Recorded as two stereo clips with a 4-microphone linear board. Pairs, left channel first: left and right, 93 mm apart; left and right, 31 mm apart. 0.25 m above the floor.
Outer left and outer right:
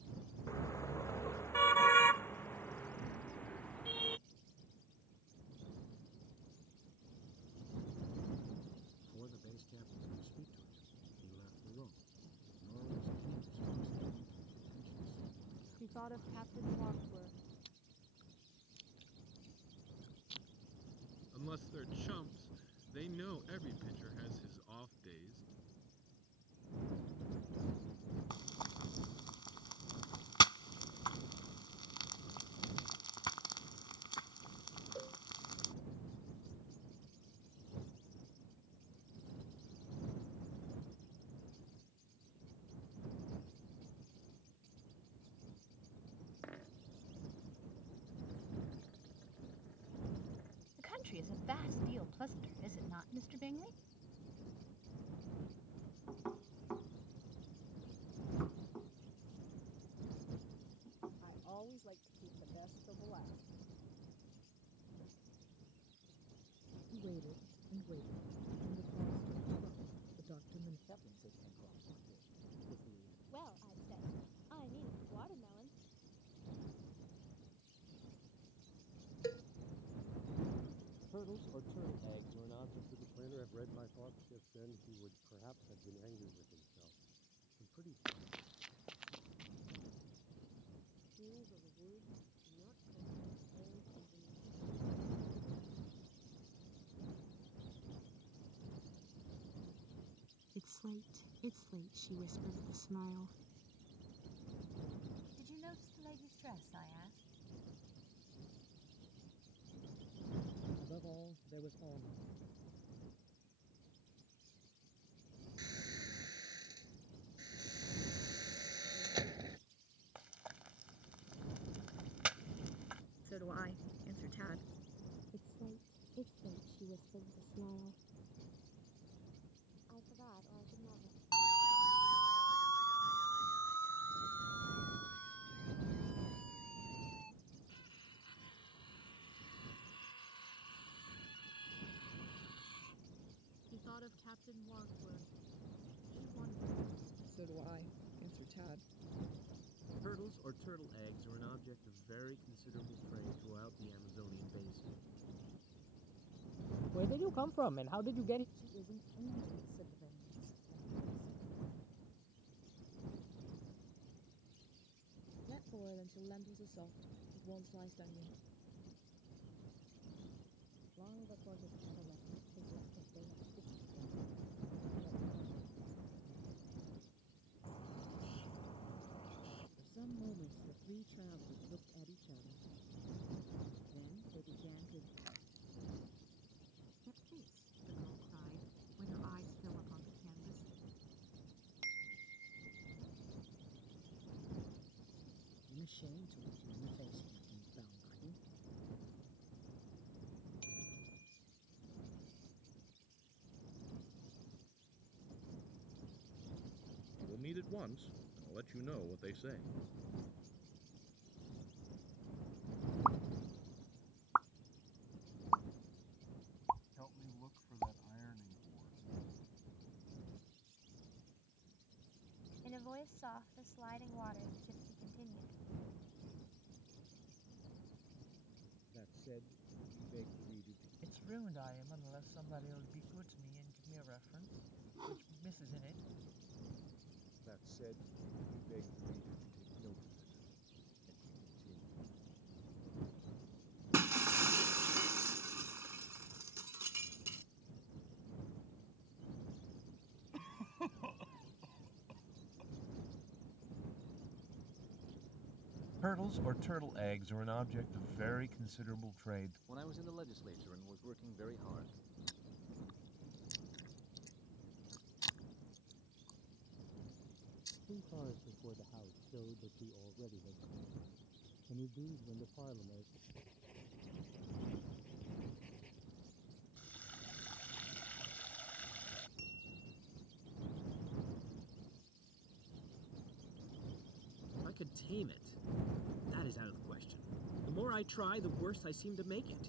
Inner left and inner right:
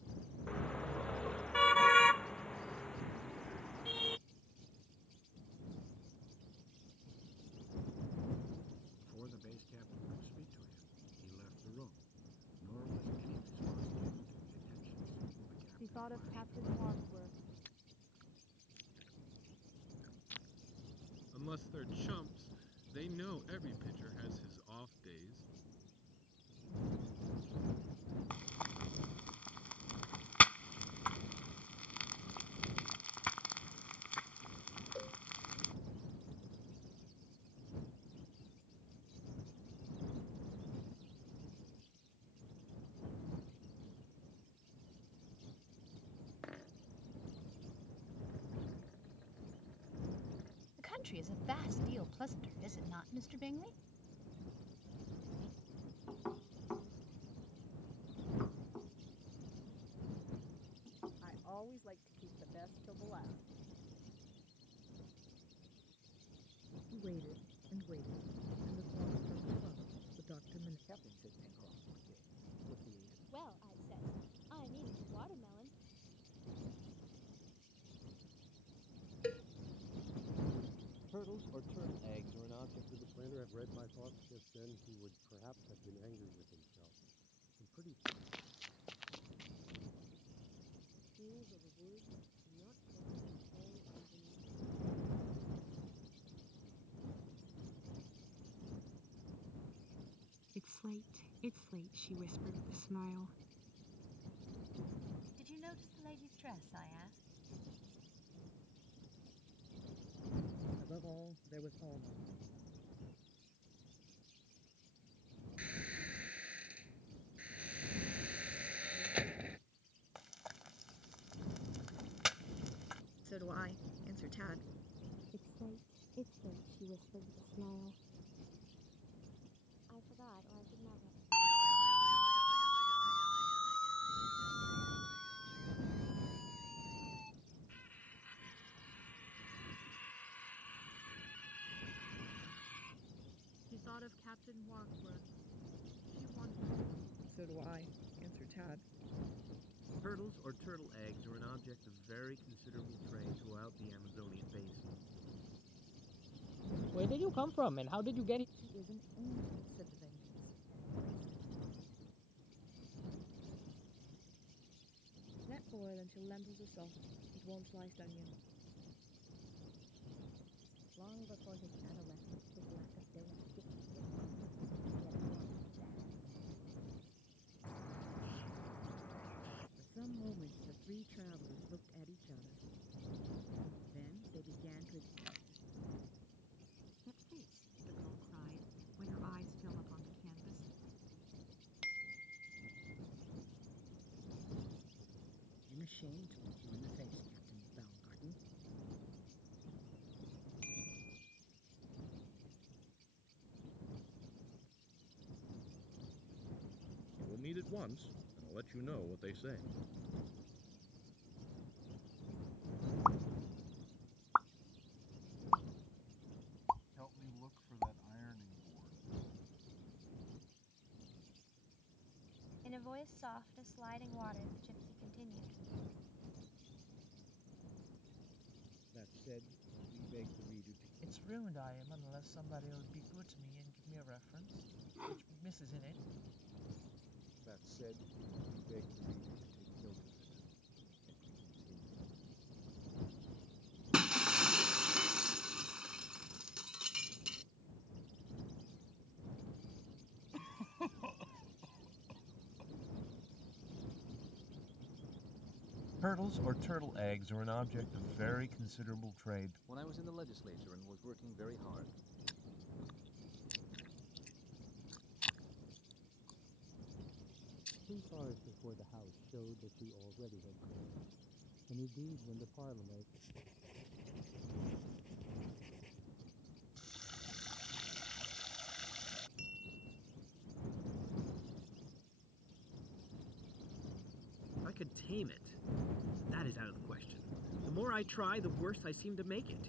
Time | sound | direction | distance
0.5 | a car horn | 35° left (ahead or behind) | ?
9.0 | a man speaking | 60° left (ahead or behind) | ?
15.8 | a woman speaking | 15° left (ahead or behind) | ?
17.6 | chewing | 85° left | ?
21.3 | a man speaking | centre (ahead or behind) | ?
28.3 | frying | 55° left (ahead or behind) | ?
35.0 | a cowbell | 5° right (ahead or behind) | ?
46.4 | a dropped coin | 15° left (ahead or behind) | ?
50.8 | a woman speaking | 15° right (ahead or behind) | ?
56.1 | knocking | 5° left (ahead or behind) | ?
61.2 | a woman speaking | 85° left | ?
66.9 | a woman speaking | 65° right (ahead or behind) | ?
70.9 | a man speaking | 50° left (ahead or behind) | ?
73.3 | a woman speaking | 20° left (ahead or behind) | ?
79.2 | a cowbell | 45° left (ahead or behind) | ?
81.1 | a man speaking | 50° left (ahead or behind) | ?
82.9 | a man speaking | 20° left (ahead or behind) | ?
88.0 | running footsteps | 5° right (ahead or behind) | ?
91.0 | a woman speaking | 15° right (ahead or behind) | ?
93.8 | a thud | 80° left | ?
100.5 | a woman speaking | 45° right (ahead or behind) | ?
105.4 | a woman speaking | 40° right (ahead or behind) | ?
110.8 | a man speaking | 70° left (ahead or behind) | ?
115.6 | a squeak | 50° right (ahead or behind) | ?
120.2 | frying | 15° right (ahead or behind) | ?
123.2 | a woman speaking | 20° left (ahead or behind) | ?
125.3 | a woman speaking | 60° left (ahead or behind) | ?
129.9 | a woman speaking | 40° left (ahead or behind) | ?
131.3 | a siren | 50° left (ahead or behind) | ?
137.7 | cutlery clinking | 60° left (ahead or behind) | ?
143.7 | a woman speaking | 60° left (ahead or behind) | ?
147.3 | a woman speaking | 75° right (ahead or behind) | ?
150.0 | a man speaking | 60° left (ahead or behind) | ?
156.9 | a man speaking | 30° left (ahead or behind) | ?
158.6 | a woman speaking | 55° left (ahead or behind) | ?
165.5 | a woman speaking | 50° left (ahead or behind) | ?
171.0 | a woman speaking | 75° right (ahead or behind) | ?
177.6 | a bird | 85° left | ?
179.8 | a woman speaking | 65° left (ahead or behind) | ?
185.2 | crumpling | 35° right (ahead or behind) | ?
187.1 | a woman speaking | 30° right (ahead or behind) | ?
191.8 | a chime | 30° right (ahead or behind) | ?
195.7 | a man speaking | 55° left (ahead or behind) | ?
200.6 | a bicycle bell | 70° left (ahead or behind) | ?
207.2 | a man speaking | 5° right (ahead or behind) | ?
213.1 | a pop | 20° left (ahead or behind) | ?
217.0 | a man speaking | 30° left (ahead or behind) | ?
222.6 | a woman speaking | 25° left (ahead or behind) | ?
228.9 | a man speaking | 35° left (ahead or behind) | ?
231.0 | a woman speaking | 20° right (ahead or behind) | ?
234.9 | a whoosh | 55° right (ahead or behind) | ?
237.4 | a man speaking | 5° left (ahead or behind) | ?
243.9 | breaking glass | 30° right (ahead or behind) | ?
250.3 | a cough | centre (ahead or behind) | ?
256.0 | a man speaking | centre (ahead or behind) | ?
259.7 | a man speaking | 5° right (ahead or behind) | ?
262.3 | chewing | 45° left (ahead or behind) | ?
267.9 | a man speaking | 45° left (ahead or behind) | ?
273.1 | writing | 15° left (ahead or behind) | ?
276.8 | a running tap | 20° left (ahead or behind) | ?
279.4 | a clink | 30° right (ahead or behind) | ?
284.6 | a man speaking | 60° left (ahead or behind) | ?